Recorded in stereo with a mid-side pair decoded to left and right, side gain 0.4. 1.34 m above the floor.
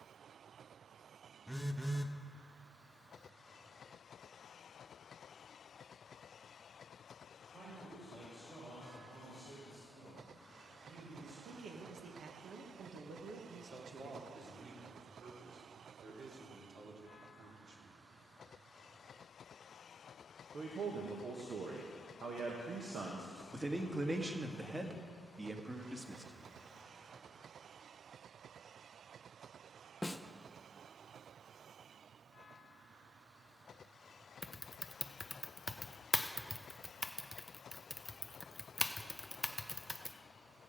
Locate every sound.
1.5 s a phone buzzing: 5° right, 1.0 m
7.5 s a man speaking: 50° right, 5.5 m
11.4 s a man speaking: 70° right, 1.6 m
13.6 s a man speaking: 60° right, 3 m
20.5 s a man speaking: 55° right, 1.5 m
23.5 s a man speaking: 20° right, 1.6 m
30.0 s a snare drum: 10° left, 0.6 m
34.4 s typing on a keyboard: 15° left, 0.7 m